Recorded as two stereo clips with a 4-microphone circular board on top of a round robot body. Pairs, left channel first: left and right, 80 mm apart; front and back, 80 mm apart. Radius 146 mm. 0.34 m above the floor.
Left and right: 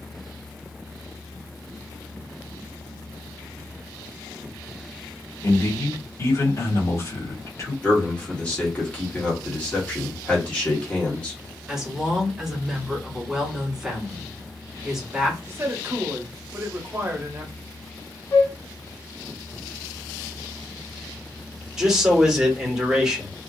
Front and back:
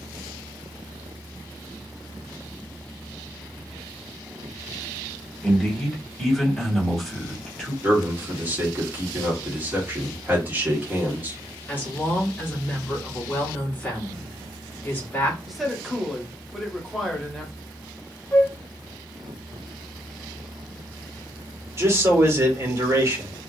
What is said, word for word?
Indeed, even animal food, too early for the sake of keeping up the deception, had to shake hands. As long as a member of a well-known family is back... He said it coolly, but it required an effort. Just so is it in duration.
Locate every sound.
5.4 s a man speaking: 85° left, 1.7 m
7.8 s a man speaking: 150° left, 1.5 m
11.7 s a woman speaking: 15° right, 1.5 m
15.5 s a man speaking: 95° right, 1.1 m
18.3 s a flute: 65° left, 0.7 m
21.8 s a man speaking: 165° right, 1.5 m